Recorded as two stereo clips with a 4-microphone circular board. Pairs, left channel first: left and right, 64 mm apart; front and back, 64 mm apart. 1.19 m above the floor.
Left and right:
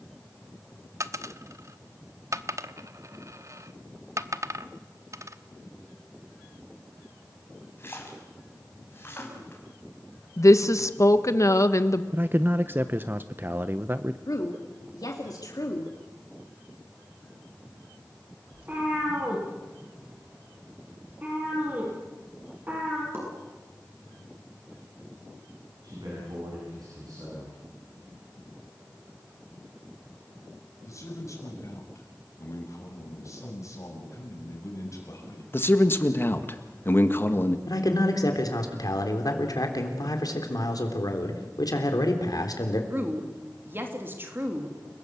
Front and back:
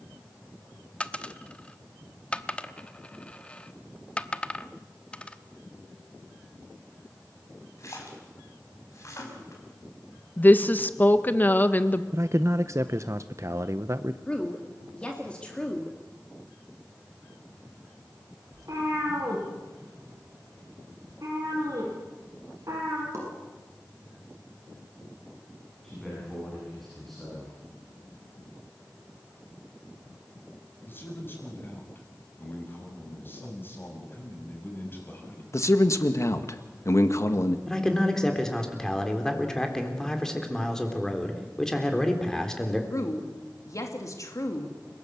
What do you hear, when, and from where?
1.0 s a dropped coin: 70° right, 0.9 m
7.8 s a splash: 40° left, 6 m
10.4 s a woman speaking: 60° left, 1.4 m
12.1 s a man speaking: 145° right, 0.7 m
14.3 s a woman speaking: 75° left, 2.5 m
18.5 s a cat meowing: 150° right, 9 m
23.1 s a pop: 140° right, 9 m
25.8 s a man speaking: 90° right, 9 m
30.9 s a man speaking: 55° left, 6.5 m
35.5 s a man speaking: 40° left, 1.8 m
37.7 s a man speaking: 80° left, 3.5 m
42.9 s a woman speaking: 35° right, 2.5 m